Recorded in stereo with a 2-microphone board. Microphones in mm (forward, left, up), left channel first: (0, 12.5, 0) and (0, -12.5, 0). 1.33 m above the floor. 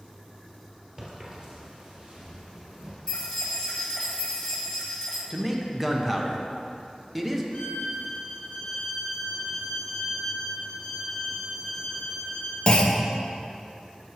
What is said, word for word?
To make gunpowder, it is...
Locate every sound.
1.0 s footsteps: 30° right (ahead or behind), 1.6 m; by 2.9 s 65° right (ahead or behind), 3 m
3.1 s keys jangling: 20° left (ahead or behind), 2.5 m
5.3 s a man speaking: 10° right (ahead or behind), 0.9 m
7.5 s a violin: 40° left (ahead or behind), 2.5 m
12.7 s a clunk: 35° left (ahead or behind), 0.8 m